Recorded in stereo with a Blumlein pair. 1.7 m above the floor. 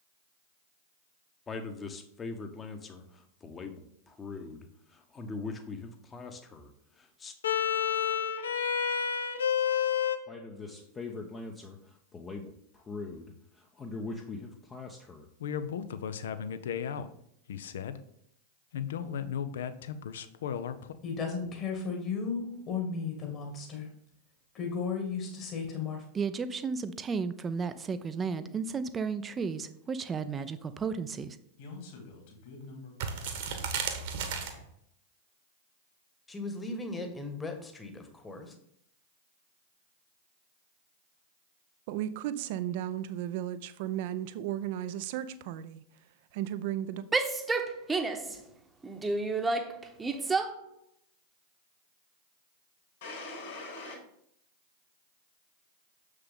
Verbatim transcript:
In spite of this favored Lancer, the label Prude, under which we have classed her, in spite of this favored Lancer, the label Prude, under which we have classed her. We are both of us having a day out, he said, and don't let no bad temper spoil our play. He doesn't care for you or me, the monster. Grigori used to say to Marf. The Egyptians obtained from that sacred land incense-bearing trees, which had magical potencies. He also built a good number. She was leaving it in Brett Street, of course. But we could send down to the village for men to organize a search party and to bring the... Mister Penis, do you like pizza?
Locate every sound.
1.5 s a man speaking: 20° left, 1.1 m
7.4 s a violin: 70° left, 0.6 m
10.3 s a man speaking: 20° left, 0.8 m
15.4 s a man speaking: 60° left, 0.6 m
21.0 s a woman speaking: 35° left, 1.9 m
26.1 s a woman speaking: 20° right, 0.5 m
31.6 s a man speaking: 55° left, 3 m
33.0 s tearing paper: 55° right, 1.3 m
36.3 s a man speaking: 10° left, 1.3 m
41.9 s a woman speaking: 50° right, 0.5 m
47.1 s a shout: 10° right, 1.0 m
53.0 s a drawer: 55° left, 4 m